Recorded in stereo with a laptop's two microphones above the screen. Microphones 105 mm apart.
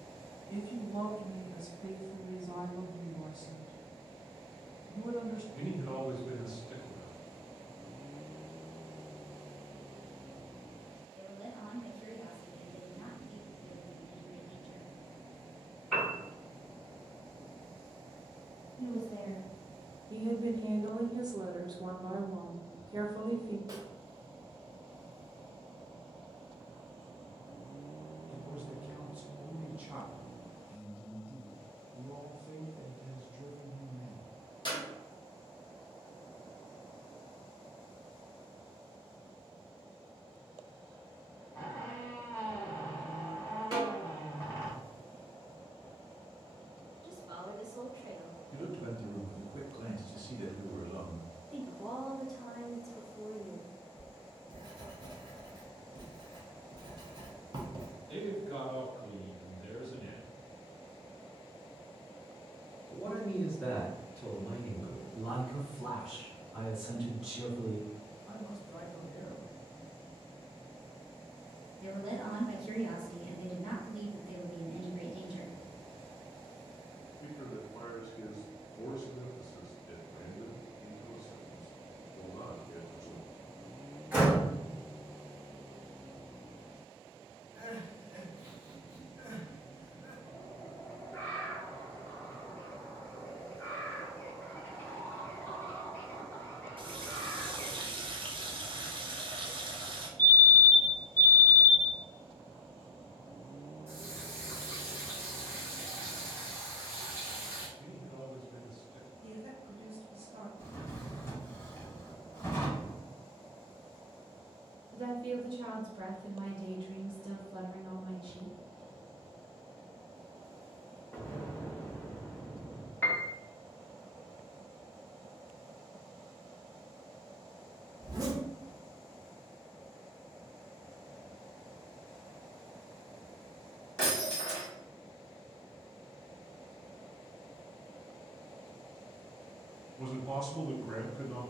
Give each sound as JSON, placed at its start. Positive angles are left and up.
{"t": 0.5, "sound": "a woman speaking", "side_deg": 45, "distance_m": 1.2}
{"t": 5.5, "sound": "a man speaking", "side_deg": -5, "distance_m": 1.2}
{"t": 11.1, "sound": "a woman speaking", "side_deg": 5, "distance_m": 1.8}
{"t": 15.9, "sound": "a piano", "side_deg": 0, "distance_m": 1.6}
{"t": 18.8, "sound": "a woman speaking", "side_deg": 40, "distance_m": 0.7}
{"t": 20.1, "sound": "a woman speaking", "side_deg": -40, "distance_m": 0.5}
{"t": 23.7, "sound": "a snare drum", "side_deg": -35, "distance_m": 0.5}
{"t": 28.3, "sound": "a man speaking", "side_deg": -15, "distance_m": 0.5}
{"t": 34.6, "sound": "a clap", "side_deg": 50, "distance_m": 0.8}
{"t": 41.5, "sound": "a squeak", "side_deg": 25, "distance_m": 0.9}
{"t": 43.7, "sound": "a snare drum", "side_deg": -40, "distance_m": 1.4}
{"t": 47.0, "sound": "a woman speaking", "side_deg": -40, "distance_m": 0.6}
{"t": 48.5, "sound": "a man speaking", "side_deg": -40, "distance_m": 0.9}
{"t": 51.5, "sound": "a woman speaking", "side_deg": 0, "distance_m": 0.8}
{"t": 54.0, "sound": "writing", "side_deg": -45, "distance_m": 0.5}
{"t": 58.1, "sound": "a man speaking", "side_deg": 0, "distance_m": 1.5}
{"t": 62.9, "sound": "a man speaking", "side_deg": 15, "distance_m": 0.6}
{"t": 65.1, "sound": "a man speaking", "side_deg": -5, "distance_m": 1.6}
{"t": 68.2, "sound": "a man speaking", "side_deg": 0, "distance_m": 0.7}
{"t": 71.8, "sound": "a woman speaking", "side_deg": 0, "distance_m": 1.6}
{"t": 77.2, "sound": "a man speaking", "side_deg": 35, "distance_m": 0.6}
{"t": 84.1, "sound": "a door slam", "side_deg": -15, "distance_m": 1.3}
{"t": 87.5, "sound": "crying", "side_deg": -20, "distance_m": 1.0}
{"t": 90.2, "sound": "a bird", "side_deg": 20, "distance_m": 1.1}
{"t": 96.8, "sound": "a running tap", "side_deg": -55, "distance_m": 0.6}
{"t": 100.2, "sound": "a fire alarm", "side_deg": 15, "distance_m": 1.1}
{"t": 103.9, "sound": "a running tap", "side_deg": -20, "distance_m": 0.8}
{"t": 107.8, "sound": "a man speaking", "side_deg": 5, "distance_m": 1.1}
{"t": 109.2, "sound": "a woman speaking", "side_deg": -75, "distance_m": 0.7}
{"t": 110.6, "sound": "a drawer", "side_deg": 25, "distance_m": 0.8}
{"t": 114.9, "sound": "a woman speaking", "side_deg": -45, "distance_m": 0.8}
{"t": 121.1, "sound": "an explosion", "side_deg": 20, "distance_m": 0.7}
{"t": 123.0, "sound": "a piano", "side_deg": 20, "distance_m": 0.6}
{"t": 128.0, "sound": "a zipper", "side_deg": -35, "distance_m": 0.6}
{"t": 134.0, "sound": "breaking glass", "side_deg": 10, "distance_m": 1.6}
{"t": 140.0, "sound": "a man speaking", "side_deg": 5, "distance_m": 0.7}